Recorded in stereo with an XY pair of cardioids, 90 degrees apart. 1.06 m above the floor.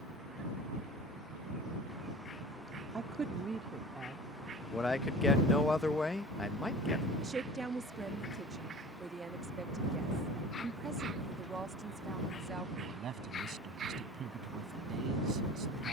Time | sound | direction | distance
2.9 | a woman speaking | 35° right | ?
4.7 | a man speaking | 25° left | ?
7.2 | a woman speaking | 30° right | ?
12.8 | a man speaking | 65° right | ?